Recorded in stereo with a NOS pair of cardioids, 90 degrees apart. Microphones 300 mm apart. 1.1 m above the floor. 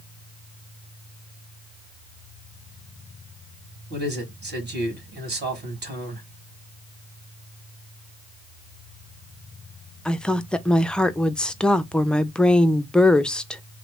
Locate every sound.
3.9 s a man speaking: 40° right, 2 m
10.1 s a woman speaking: 5° left, 0.5 m